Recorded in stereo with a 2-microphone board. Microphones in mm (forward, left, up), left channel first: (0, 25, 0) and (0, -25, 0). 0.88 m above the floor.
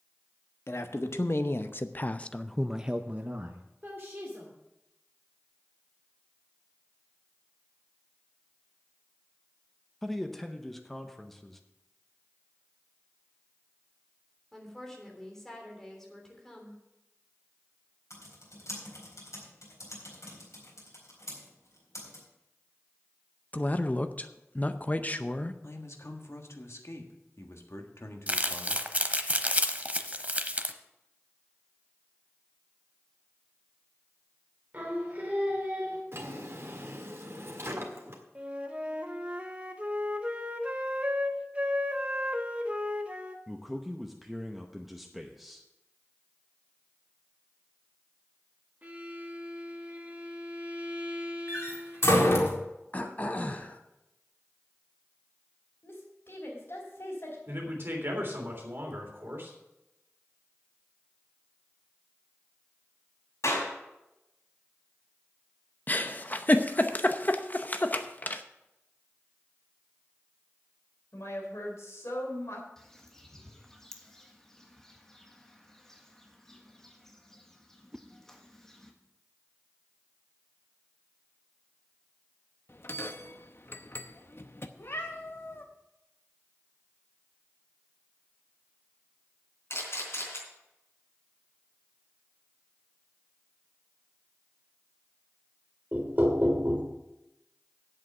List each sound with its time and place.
0.7 s a man speaking: 65° left (ahead or behind), 1.2 m; by 3.6 s 45° right (ahead or behind), 0.9 m
3.8 s a woman speaking: 35° right (ahead or behind), 2.5 m
10.0 s a man speaking: 5° left (ahead or behind), 0.9 m
14.5 s a woman speaking: 10° left (ahead or behind), 3 m
18.1 s typing on a keyboard: 85° left, 4 m
23.5 s a man speaking: 35° left (ahead or behind), 0.7 m
25.6 s a man speaking: 70° left (ahead or behind), 1.5 m
28.3 s crumpling: 35° right (ahead or behind), 0.8 m
34.7 s singing: 35° right (ahead or behind), 3 m
36.1 s a drawer: 60° right (ahead or behind), 1.7 m
38.4 s a flute: 25° right (ahead or behind), 1.0 m
43.5 s a man speaking: 5° right (ahead or behind), 0.8 m
48.8 s a violin: 35° right (ahead or behind), 1.4 m
51.5 s a door slam: 65° left (ahead or behind), 2 m
52.9 s throat clearing: 30° left (ahead or behind), 1.1 m
55.8 s a woman speaking: 65° left (ahead or behind), 3.5 m
57.5 s a man speaking: 50° right (ahead or behind), 3 m
63.4 s a clap: 85° left, 4.5 m
65.9 s a giggle: 40° left (ahead or behind), 0.7 m
71.1 s a woman speaking: 75° left (ahead or behind), 3.5 m
72.8 s a bird: 10° left (ahead or behind), 1.5 m
77.9 s a whoosh: 15° right (ahead or behind), 0.5 m
82.7 s a bell: 55° left (ahead or behind), 0.7 m
84.8 s a cat meowing: 55° left (ahead or behind), 1.8 m
89.7 s a camera shutter: 60° left (ahead or behind), 4 m
95.9 s knocking: 40° right (ahead or behind), 1.7 m